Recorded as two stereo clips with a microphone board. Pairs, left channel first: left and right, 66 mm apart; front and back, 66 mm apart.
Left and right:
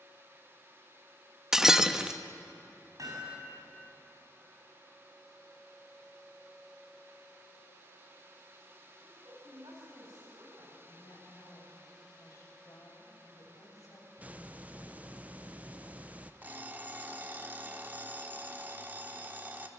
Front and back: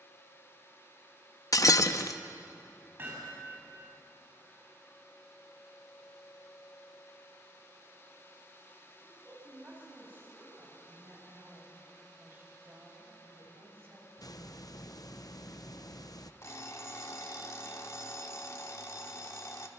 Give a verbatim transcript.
So that's kind of surprising. I mean, I, I know like most dog maintenance stuff is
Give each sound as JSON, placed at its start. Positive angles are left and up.
{"t": 1.5, "sound": "breaking glass", "azimuth_deg": -10, "distance_m": 0.8}
{"t": 3.0, "sound": "hammering", "azimuth_deg": -120, "distance_m": 6.5}
{"t": 9.0, "sound": "a woman speaking", "azimuth_deg": -115, "distance_m": 8.0}
{"t": 10.9, "sound": "a woman speaking", "azimuth_deg": 125, "distance_m": 7.0}
{"t": 14.2, "sound": "a hiss", "azimuth_deg": -20, "distance_m": 0.6}
{"t": 16.4, "sound": "an alarm clock", "azimuth_deg": -35, "distance_m": 1.2}